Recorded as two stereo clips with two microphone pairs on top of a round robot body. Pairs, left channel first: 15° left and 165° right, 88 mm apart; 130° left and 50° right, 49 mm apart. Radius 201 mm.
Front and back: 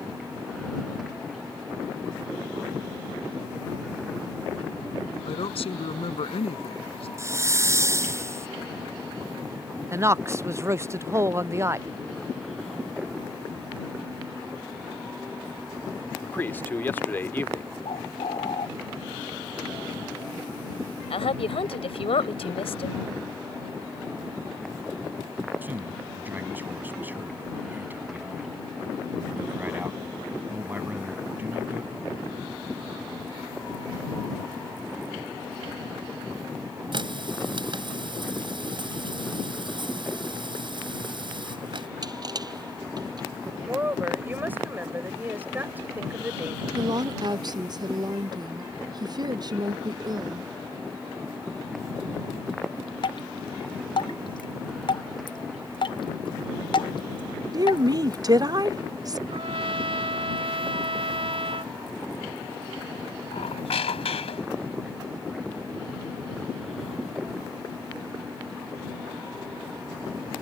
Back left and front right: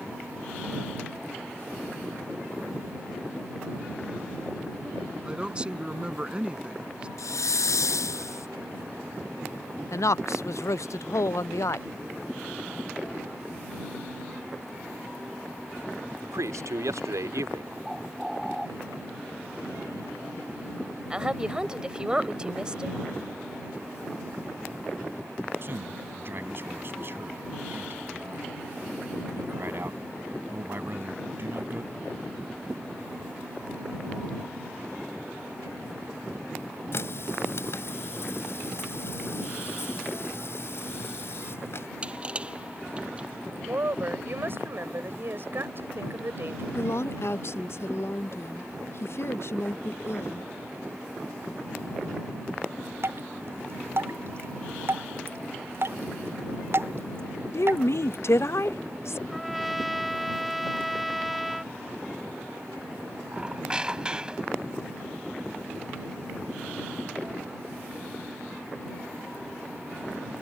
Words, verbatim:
I don't seem to remember anything. An ox was roasted whole on the eye. Priest to yesterday evening. I'll have you hunted if you want me to, mister. Soon, the dragon's voice was heard. He cried out, "Oh, my brother, do not go." Moreover, you must remember that he has got to think of the danger. Her long absence had alarmed him. He feared she might be ill. Dear me, did I?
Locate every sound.
5.2 s a woman speaking: 20° left
7.2 s a hiss: 135° left
9.9 s a man speaking: 135° left
16.2 s a man speaking: 55° right
17.9 s a bird: 30° left
21.1 s a woman speaking: 20° left
25.6 s a man speaking: 95° right
36.9 s a running tap: 165° left
42.0 s crushing: 120° right
43.7 s a woman speaking: 95° right
46.7 s a woman speaking: 155° left
53.0 s dripping: 15° right
57.5 s a woman speaking: 150° left
59.3 s a trumpet: 140° right
63.3 s a squeak: 20° left